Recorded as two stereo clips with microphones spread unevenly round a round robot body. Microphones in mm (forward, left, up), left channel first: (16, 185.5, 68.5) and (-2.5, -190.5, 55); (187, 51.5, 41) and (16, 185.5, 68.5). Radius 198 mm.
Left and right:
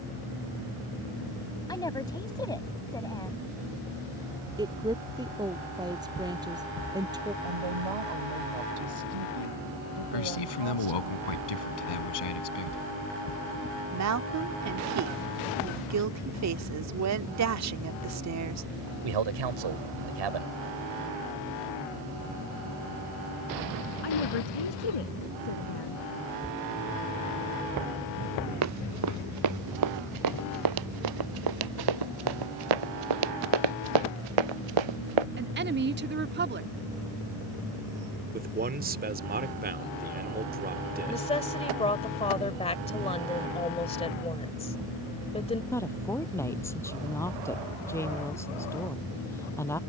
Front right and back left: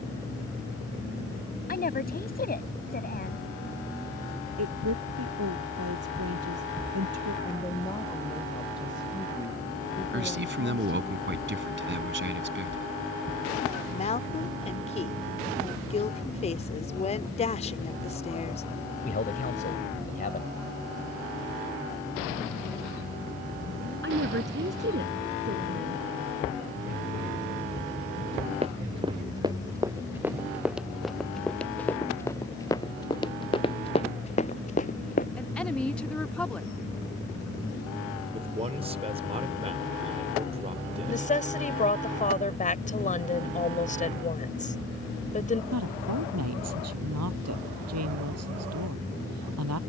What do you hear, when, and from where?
1.7 s a woman speaking: 5° left
4.6 s a woman speaking: 175° right
7.4 s a woman speaking: 115° right
10.1 s a man speaking: 110° left
13.9 s a woman speaking: 80° right
19.0 s a man speaking: 95° right
24.0 s a woman speaking: 110° left
28.6 s running footsteps: 145° right; by 35.3 s 105° right
35.4 s a woman speaking: 105° right
38.3 s a man speaking: 150° right
41.1 s a woman speaking: 15° left
45.7 s a woman speaking: 170° left